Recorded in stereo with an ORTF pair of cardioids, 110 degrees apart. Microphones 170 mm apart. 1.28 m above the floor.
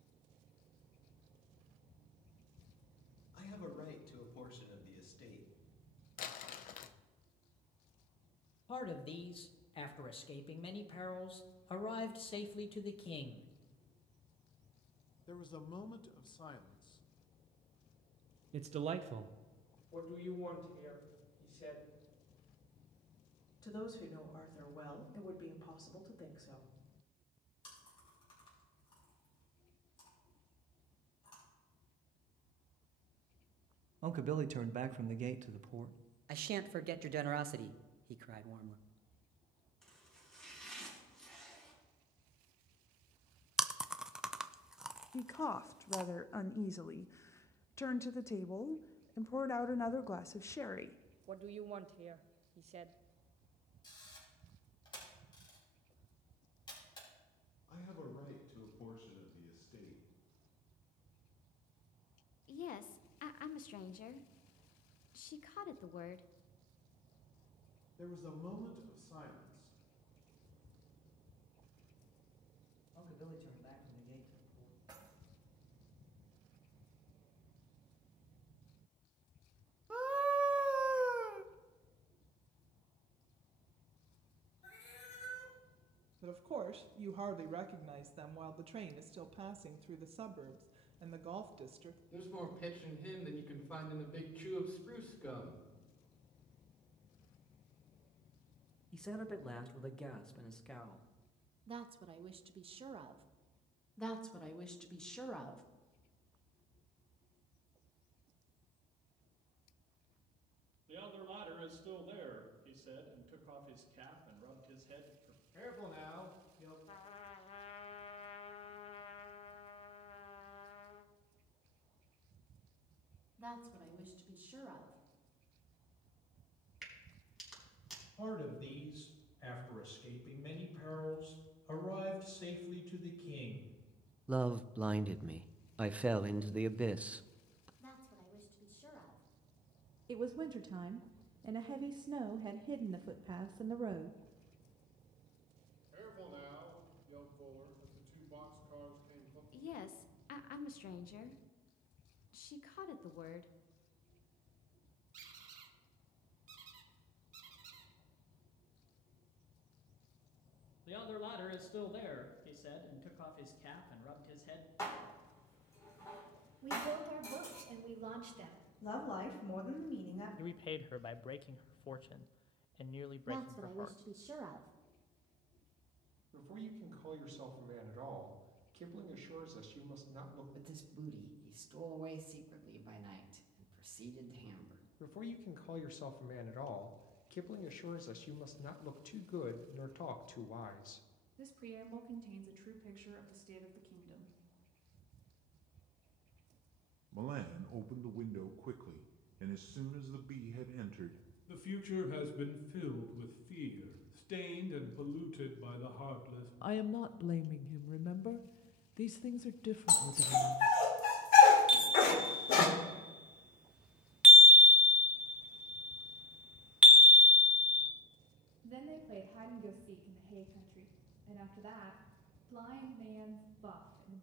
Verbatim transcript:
I have a right to a portion of the estate. Part of these, after escaping many perils, arrived safely to the king. There was a moment of silence. It's delightful. What do you want here? He said. To those who know Arthur well, it would be impossible to think so. Uncle Billy turned back from the gate to the port. I shan't forget your generosity, he cried warmly. He coughed rather uneasily, turned to the table, and poured out another glass of sherry. What do you want here? He said. I have a right to a portion of the estate. Yes, I- I'm a stranger. She caught at the word. There was a moment of silence. Uncle Billy turned back from the gate to the port. But of course, you hardly recognize them while the train is still passing through the suburbs and the golf district. There's more pitch in him than you can find in a big chew of spruce gum. He sat up at last with a gasp and a scowl. That's what I wish to be sure of. That's what I wish to be sure of. The other ladder is still there, he said, and took off his cap and rubbed his head. Careful now. You'll... That's what I wish to be sure of. Part of these, after escaping many perils, arrived safely to the king. Love blinded me. I fell into the abyss. That's what I wish to be sure of. It was wintertime, and a heavy snow had hidden the footpaths and the road. Careful now, yelled Fuller as the two boxcars came close. Yes, I- I'm a stranger. She caught at the word. The other ladder is still there, he said, and took off his cap and rubbed his head. We built our boats and we launched them. Love life more than the meaning of. He repaid her by breaking her fortune and nearly breaking her heart. That's what I wish to be sure of. Before you can call yourself a man at all, Kipling assures us you must not look at this booty. He stole away secretly by night and proceeded to Hamburg. Before you can call yourself a man at all, Kipling assures us you must not look too good nor talk too wise. This preamble contains a true picture of the state of the kingdom. Milan opened the window quickly, and as soon as the bee had entered, the future has been filled with fear, stained and polluted by the heartless. I am not blaming him, remember? These things are different with a man. Then they played hide-and-go-seek in the hay country, and after that, blind man's buff and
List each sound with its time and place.
3.3 s a man speaking: 70° left, 2.5 m
6.2 s crumpling: 60° left, 0.7 m
8.7 s a man speaking: 35° left, 1.4 m
15.3 s a man speaking: 30° left, 0.9 m
18.5 s a man speaking: 45° right, 0.7 m
19.9 s a woman speaking: 40° left, 5.5 m
23.6 s a woman speaking: 25° left, 3 m
27.6 s chewing: 35° left, 6 m
34.0 s a man speaking: 50° right, 0.8 m
36.3 s a man speaking: 70° right, 0.8 m
39.8 s chopping: 5° left, 5 m
43.6 s chewing: 5° right, 0.5 m
45.1 s a woman speaking: 20° left, 0.6 m
51.3 s a woman speaking: 45° right, 0.7 m
53.8 s a camera shutter: 30° left, 5.5 m
57.7 s a man speaking: 50° left, 1.9 m
62.5 s a woman speaking: 60° left, 0.8 m
68.0 s a man speaking: 15° left, 5 m
72.9 s a man speaking: 30° left, 6 m
74.9 s keys jangling: 25° right, 2.0 m
79.9 s a scream: 5° right, 0.7 m
84.6 s a cat meowing: 50° left, 4 m
86.2 s a woman speaking: 40° right, 0.7 m
92.1 s a man speaking: 10° left, 3.5 m
98.9 s a man speaking: 5° left, 1.4 m
101.7 s a woman speaking: 35° right, 1.0 m
104.0 s a woman speaking: 5° left, 1.6 m
110.9 s a man speaking: 45° right, 3 m
115.5 s a man speaking: 25° left, 5.5 m
116.9 s a trumpet: 40° left, 0.8 m
123.4 s a woman speaking: 10° right, 3 m
126.8 s a crack: straight ahead, 5 m
128.2 s a man speaking: 25° left, 5 m
134.3 s a man speaking: 10° right, 0.5 m
137.8 s a woman speaking: 15° left, 2.5 m
140.1 s a woman speaking: 30° right, 0.6 m
145.9 s a man speaking: 40° right, 4.5 m
149.5 s a woman speaking: 65° left, 0.9 m
155.1 s a squeak: 50° right, 2 m
160.9 s a man speaking: 70° left, 1.3 m
164.8 s dishes clattering: 20° left, 3 m
166.6 s a woman speaking: 55° right, 3 m
168.8 s a woman speaking: 40° left, 3 m
170.4 s a man speaking: 30° left, 0.5 m
173.3 s a woman speaking: 20° right, 1.0 m
176.3 s a man speaking: 45° right, 3 m
180.5 s a man speaking: 35° right, 1.8 m
185.0 s a man speaking: 60° left, 1.3 m
191.4 s a woman speaking: 60° right, 2.5 m
197.1 s a man speaking: 65° right, 0.8 m
201.5 s a man speaking: 60° left, 1.6 m
206.6 s a woman speaking: 55° left, 0.5 m
209.9 s a dog barking: 70° left, 2.0 m
211.7 s a chime: 5° right, 1.5 m
218.6 s a woman speaking: 45° right, 2 m